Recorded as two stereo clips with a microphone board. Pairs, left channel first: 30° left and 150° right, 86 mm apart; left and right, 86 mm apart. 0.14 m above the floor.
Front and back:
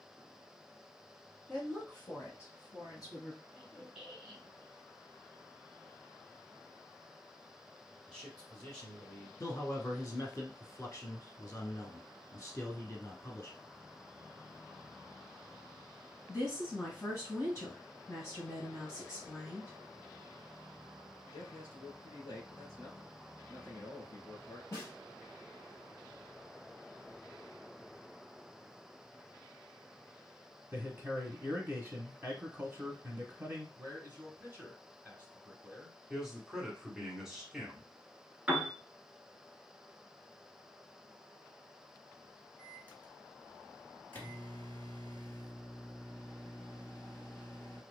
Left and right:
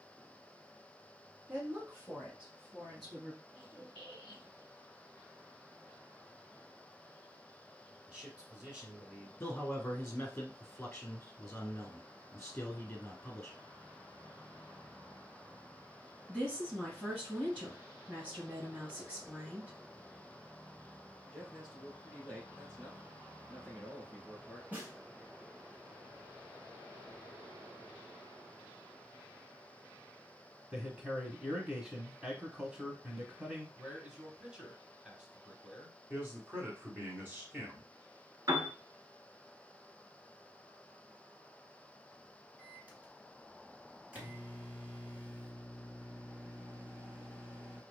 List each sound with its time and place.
1.5 s a woman speaking: 45° right, 1.5 m; by 3.4 s 5° right, 2.5 m
3.5 s a squeak: 65° right, 2 m
8.1 s a man speaking: 30° right, 1.3 m
9.4 s a man speaking: 25° left, 1.2 m
16.3 s a woman speaking: 20° right, 2.5 m
21.3 s a man speaking: 10° right, 3 m
24.7 s a snare drum: 20° right, 1.8 m
30.7 s a man speaking: 150° right, 1.2 m
33.8 s a man speaking: 140° right, 1.4 m
36.1 s a man speaking: 80° right, 1.5 m
38.5 s a piano: 80° right, 0.9 m
42.6 s a microwave: 25° right, 1.1 m